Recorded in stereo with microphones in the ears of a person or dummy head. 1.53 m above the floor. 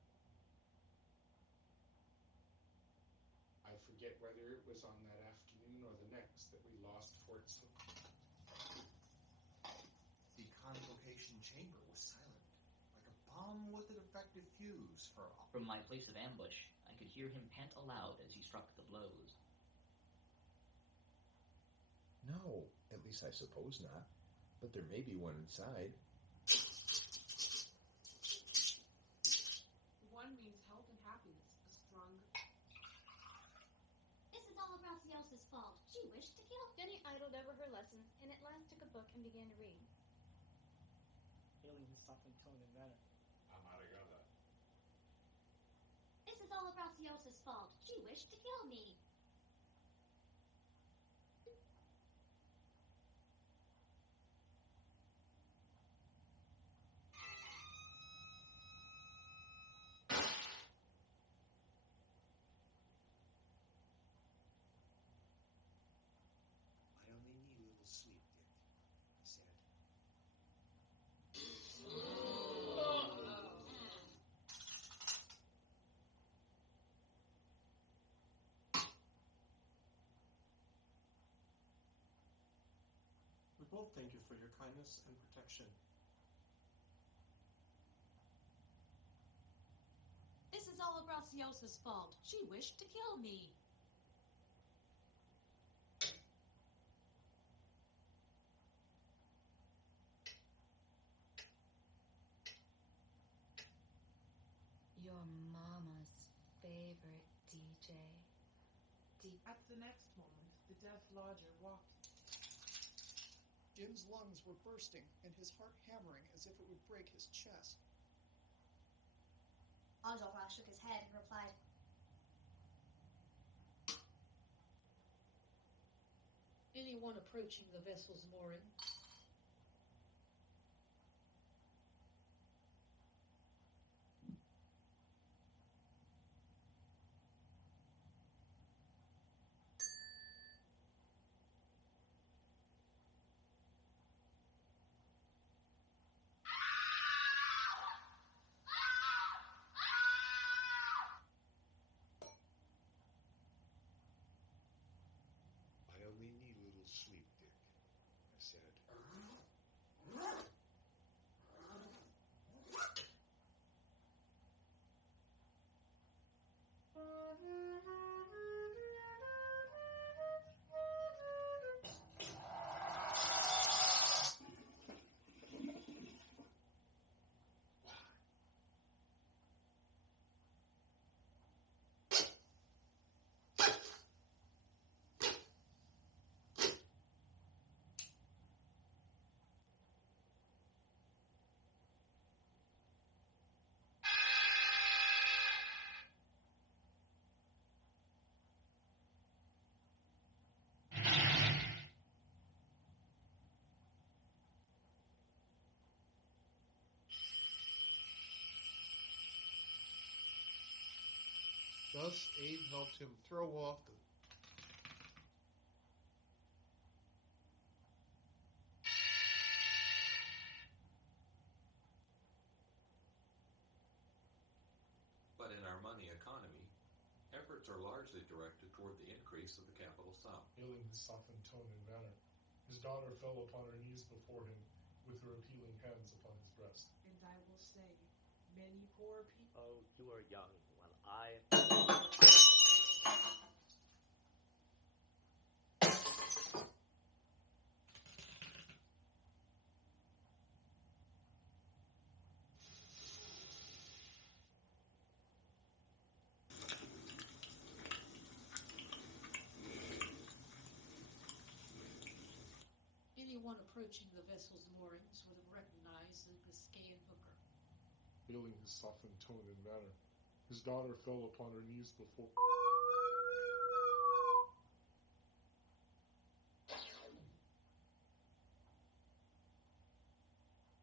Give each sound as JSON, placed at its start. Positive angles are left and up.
{"t": 3.6, "sound": "a man speaking", "side_deg": -15, "distance_m": 2.0}
{"t": 7.8, "sound": "chewing", "side_deg": -15, "distance_m": 1.4}
{"t": 10.4, "sound": "a man speaking", "side_deg": -10, "distance_m": 1.5}
{"t": 15.5, "sound": "a man speaking", "side_deg": -5, "distance_m": 1.4}
{"t": 22.2, "sound": "a man speaking", "side_deg": -25, "distance_m": 0.5}
{"t": 26.5, "sound": "writing", "side_deg": 15, "distance_m": 0.7}
{"t": 30.0, "sound": "a woman speaking", "side_deg": -20, "distance_m": 2.5}
{"t": 32.3, "sound": "a clink", "side_deg": 25, "distance_m": 1.2}
{"t": 34.3, "sound": "a woman speaking", "side_deg": 80, "distance_m": 1.1}
{"t": 36.8, "sound": "a woman speaking", "side_deg": 25, "distance_m": 0.9}
{"t": 41.6, "sound": "a man speaking", "side_deg": -10, "distance_m": 0.9}
{"t": 43.5, "sound": "a man speaking", "side_deg": -30, "distance_m": 1.9}
{"t": 46.3, "sound": "a woman speaking", "side_deg": -5, "distance_m": 2.0}
{"t": 51.5, "sound": "a cowbell", "side_deg": 20, "distance_m": 0.5}
{"t": 57.1, "sound": "a violin", "side_deg": -30, "distance_m": 2.0}
{"t": 60.1, "sound": "a gunshot", "side_deg": 0, "distance_m": 2.0}
{"t": 67.0, "sound": "a man speaking", "side_deg": 80, "distance_m": 1.1}
{"t": 71.3, "sound": "a gasp", "side_deg": 30, "distance_m": 1.0}
{"t": 74.5, "sound": "cutlery clinking", "side_deg": -10, "distance_m": 3.0}
{"t": 78.7, "sound": "a snare drum", "side_deg": -15, "distance_m": 0.9}
{"t": 83.6, "sound": "a man speaking", "side_deg": 80, "distance_m": 1.6}
{"t": 90.5, "sound": "a woman speaking", "side_deg": 75, "distance_m": 0.8}
{"t": 96.0, "sound": "a piano", "side_deg": 55, "distance_m": 1.7}
{"t": 100.2, "sound": "ticking", "side_deg": 20, "distance_m": 1.4}
{"t": 105.0, "sound": "a woman speaking", "side_deg": -5, "distance_m": 0.6}
{"t": 109.5, "sound": "a woman speaking", "side_deg": -10, "distance_m": 1.5}
{"t": 112.0, "sound": "crumpling", "side_deg": -35, "distance_m": 1.8}
{"t": 113.8, "sound": "a woman speaking", "side_deg": -40, "distance_m": 0.6}
{"t": 120.0, "sound": "a woman speaking", "side_deg": -60, "distance_m": 1.7}
{"t": 123.9, "sound": "a snare drum", "side_deg": 65, "distance_m": 0.8}
{"t": 126.7, "sound": "a man speaking", "side_deg": 35, "distance_m": 1.1}
{"t": 128.8, "sound": "a dropped coin", "side_deg": -5, "distance_m": 2.5}
{"t": 134.2, "sound": "a thud", "side_deg": 10, "distance_m": 0.9}
{"t": 139.8, "sound": "a bell", "side_deg": -30, "distance_m": 0.9}
{"t": 146.4, "sound": "a scream", "side_deg": 70, "distance_m": 1.0}
{"t": 152.2, "sound": "a clink", "side_deg": 55, "distance_m": 1.3}
{"t": 155.9, "sound": "a man speaking", "side_deg": 40, "distance_m": 0.8}
{"t": 158.9, "sound": "a zipper", "side_deg": 25, "distance_m": 0.8}
{"t": 163.0, "sound": "a piano", "side_deg": 60, "distance_m": 1.2}
{"t": 166.9, "sound": "a flute", "side_deg": -15, "distance_m": 1.0}
{"t": 171.8, "sound": "a sliding door", "side_deg": 10, "distance_m": 0.8}
{"t": 174.4, "sound": "a toilet flushing", "side_deg": 25, "distance_m": 1.0}
{"t": 177.8, "sound": "whispering", "side_deg": 5, "distance_m": 2.0}
{"t": 182.1, "sound": "a zipper", "side_deg": -65, "distance_m": 0.7}
{"t": 188.0, "sound": "scissors", "side_deg": 70, "distance_m": 2.0}
{"t": 194.0, "sound": "an alarm", "side_deg": -10, "distance_m": 2.5}
{"t": 200.9, "sound": "a door slam", "side_deg": -15, "distance_m": 2.5}
{"t": 207.1, "sound": "a phone ringing", "side_deg": -5, "distance_m": 1.5}
{"t": 211.9, "sound": "a man speaking", "side_deg": 5, "distance_m": 0.6}
{"t": 214.2, "sound": "a squeak", "side_deg": 5, "distance_m": 0.7}
{"t": 218.8, "sound": "an alarm", "side_deg": 50, "distance_m": 1.0}
{"t": 225.4, "sound": "a man speaking", "side_deg": -25, "distance_m": 1.7}
{"t": 230.6, "sound": "a man speaking", "side_deg": -10, "distance_m": 2.5}
{"t": 237.0, "sound": "a woman speaking", "side_deg": -50, "distance_m": 1.1}
{"t": 239.5, "sound": "a man speaking", "side_deg": 10, "distance_m": 0.6}
{"t": 241.5, "sound": "breaking glass", "side_deg": 5, "distance_m": 0.8}
{"t": 247.9, "sound": "a squeak", "side_deg": -15, "distance_m": 0.8}
{"t": 252.5, "sound": "an explosion", "side_deg": -30, "distance_m": 1.4}
{"t": 256.5, "sound": "chewing", "side_deg": 50, "distance_m": 0.6}
{"t": 263.2, "sound": "a man speaking", "side_deg": 85, "distance_m": 1.1}
{"t": 268.3, "sound": "a man speaking", "side_deg": 20, "distance_m": 0.7}
{"t": 272.4, "sound": "an alarm", "side_deg": 10, "distance_m": 1.3}
{"t": 276.7, "sound": "a whoosh", "side_deg": 25, "distance_m": 0.9}